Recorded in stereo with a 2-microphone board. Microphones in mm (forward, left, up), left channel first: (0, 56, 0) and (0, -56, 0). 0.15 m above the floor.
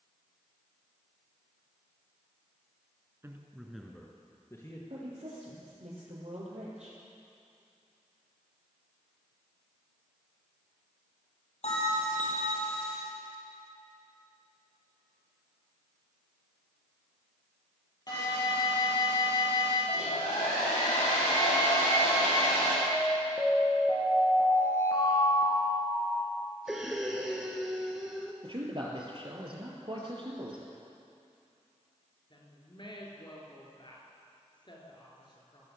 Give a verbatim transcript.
And remember that he had. For existence makes the world rich. The truth about Mister Shell is not quite so simple, is it? Then we may as well go back, said the officer grumpily.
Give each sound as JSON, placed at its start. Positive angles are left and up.
{"t": 3.2, "sound": "a man speaking", "side_deg": -25, "distance_m": 1.5}
{"t": 4.9, "sound": "a woman speaking", "side_deg": -65, "distance_m": 5.0}
{"t": 11.6, "sound": "a bell", "side_deg": 70, "distance_m": 3.5}
{"t": 18.1, "sound": "an alarm", "side_deg": 35, "distance_m": 6.5}
{"t": 19.9, "sound": "a hair dryer", "side_deg": 75, "distance_m": 5.0}
{"t": 22.9, "sound": "an alarm", "side_deg": 25, "distance_m": 2.5}
{"t": 26.7, "sound": "breathing", "side_deg": -5, "distance_m": 1.4}
{"t": 28.4, "sound": "a man speaking", "side_deg": -45, "distance_m": 2.5}
{"t": 32.3, "sound": "a woman speaking", "side_deg": 40, "distance_m": 3.0}